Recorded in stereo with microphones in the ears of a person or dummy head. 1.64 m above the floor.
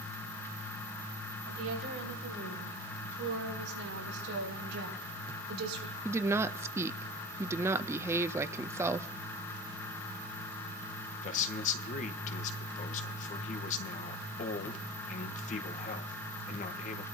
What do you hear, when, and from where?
1.5 s a woman speaking: 80° right, 7.5 m; by 6.0 s 70° right (ahead or behind), 6 m
6.0 s a woman speaking: 15° right (ahead or behind), 0.6 m
11.2 s a man speaking: 40° left (ahead or behind), 1.3 m